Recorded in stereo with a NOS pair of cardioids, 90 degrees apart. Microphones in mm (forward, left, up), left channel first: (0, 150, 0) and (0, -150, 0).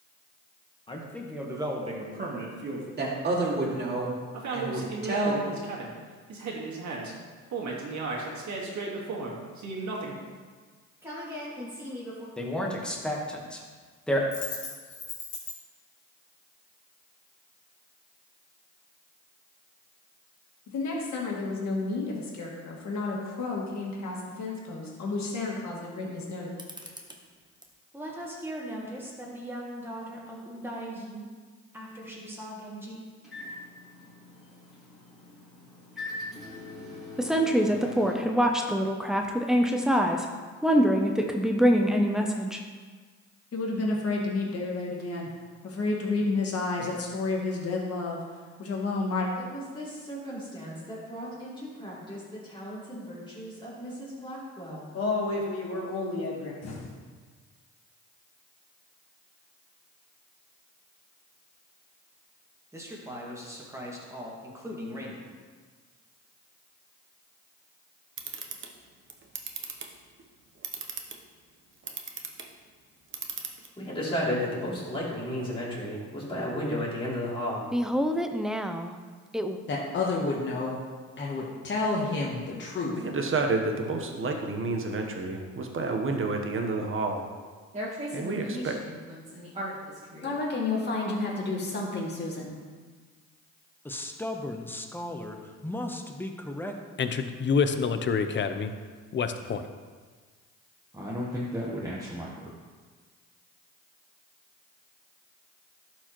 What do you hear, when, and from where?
0.9 s a man speaking: 20° left, 1.2 m; by 2.9 s 40° right, 2.5 m
3.0 s a woman speaking: 35° right, 2 m
4.3 s a man speaking: 70° right, 1.8 m
11.0 s a woman speaking: 10° right, 2.5 m
12.4 s a man speaking: 5° left, 1.3 m
14.3 s a dropped coin: 65° left, 2 m
20.7 s a woman speaking: 65° left, 2.0 m
26.6 s a camera shutter: 15° right, 1.0 m
27.9 s a woman speaking: 10° right, 2 m
33.2 s a microwave: straight ahead, 3.5 m
37.2 s a woman speaking: straight ahead, 0.5 m
43.5 s a woman speaking: 50° left, 1.8 m
49.4 s a woman speaking: 15° left, 3 m
54.9 s a man speaking: 45° left, 2.5 m
56.6 s an explosion: 55° left, 1.4 m
62.7 s a man speaking: 10° right, 2.0 m
68.2 s a camera shutter: 40° right, 0.9 m
73.8 s a man speaking: 15° left, 3 m
77.7 s a woman speaking: straight ahead, 0.5 m
79.7 s a woman speaking: 40° left, 1.1 m
82.9 s a man speaking: 45° right, 1.1 m
87.7 s a woman speaking: 20° right, 1.7 m
90.2 s a woman speaking: 35° left, 2.5 m
93.8 s a man speaking: 5° left, 0.8 m
97.0 s a man speaking: 40° left, 0.6 m
100.9 s a man speaking: 10° right, 1.1 m